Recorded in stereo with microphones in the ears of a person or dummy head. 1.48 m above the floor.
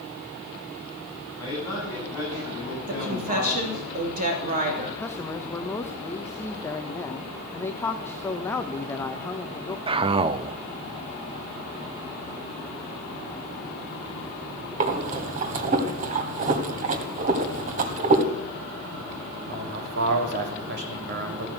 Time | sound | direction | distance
1.4 | a man speaking | 10° left (ahead or behind) | 9.5 m
2.9 | a woman speaking | 45° right (ahead or behind) | 3 m
4.9 | a man speaking | 10° left (ahead or behind) | 1.2 m
9.9 | a man speaking | 25° right (ahead or behind) | 0.5 m
14.8 | breathing | 40° right (ahead or behind) | 1.7 m
19.5 | a man speaking | 60° right (ahead or behind) | 3 m